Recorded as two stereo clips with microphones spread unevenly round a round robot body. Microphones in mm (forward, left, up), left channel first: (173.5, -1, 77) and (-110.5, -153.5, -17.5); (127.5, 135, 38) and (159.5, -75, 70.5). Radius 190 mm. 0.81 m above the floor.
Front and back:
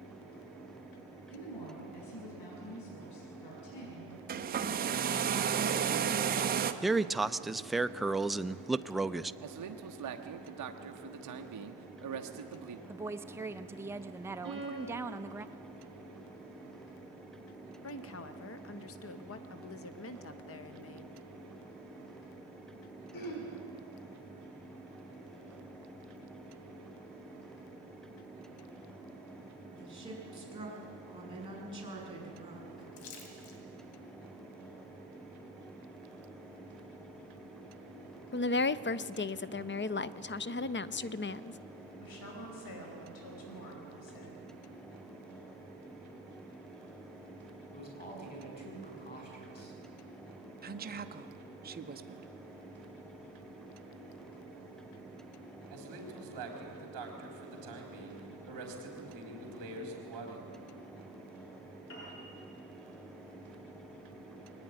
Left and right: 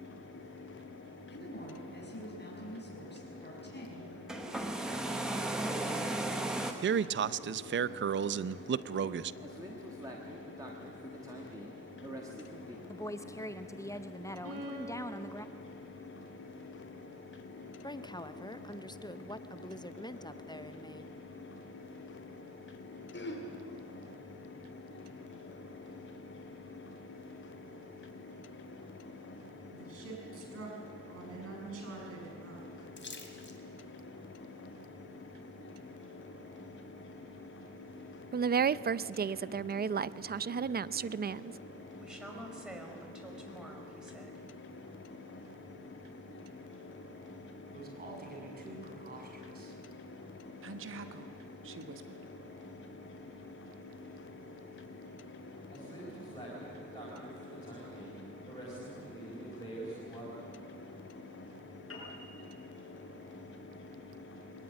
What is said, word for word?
Harry tossed his fair curls and looked roguish. As wind was lacking, the doctor, for the time being, arrested the bleeder. The boys carried him to the edge of the meadow and put him down on the ground. Frank, however, understood what a blizzard meant up there in Maine. The ship struck on an uncharted rock. From the very first days of their married life, Natasha had announced her demands. We shall not sail until tomorrow, he said. It was altogether too preposterous. Panchahaku, she whispered. As wind was lacking, the doctor, for the time being, arrested the bleeding with layers of water.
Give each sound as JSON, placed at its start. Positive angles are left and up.
{"t": 1.3, "sound": "a woman speaking", "azimuth_deg": 60, "distance_m": 5.5}
{"t": 4.3, "sound": "a hair dryer", "azimuth_deg": -175, "distance_m": 0.9}
{"t": 6.8, "sound": "a man speaking", "azimuth_deg": -80, "distance_m": 0.6}
{"t": 9.4, "sound": "a man speaking", "azimuth_deg": -165, "distance_m": 1.2}
{"t": 12.9, "sound": "a woman speaking", "azimuth_deg": 155, "distance_m": 0.7}
{"t": 14.4, "sound": "a piano", "azimuth_deg": -95, "distance_m": 7.5}
{"t": 17.8, "sound": "a woman speaking", "azimuth_deg": 70, "distance_m": 0.9}
{"t": 23.1, "sound": "throat clearing", "azimuth_deg": 70, "distance_m": 3.5}
{"t": 29.7, "sound": "a woman speaking", "azimuth_deg": -75, "distance_m": 7.0}
{"t": 33.0, "sound": "a splash", "azimuth_deg": 65, "distance_m": 3.0}
{"t": 38.3, "sound": "a woman speaking", "azimuth_deg": -35, "distance_m": 0.6}
{"t": 42.0, "sound": "a woman speaking", "azimuth_deg": 5, "distance_m": 5.0}
{"t": 47.7, "sound": "a man speaking", "azimuth_deg": -35, "distance_m": 7.0}
{"t": 50.6, "sound": "a woman speaking", "azimuth_deg": -105, "distance_m": 1.3}
{"t": 55.7, "sound": "a man speaking", "azimuth_deg": 180, "distance_m": 4.0}
{"t": 61.9, "sound": "a piano", "azimuth_deg": 80, "distance_m": 7.5}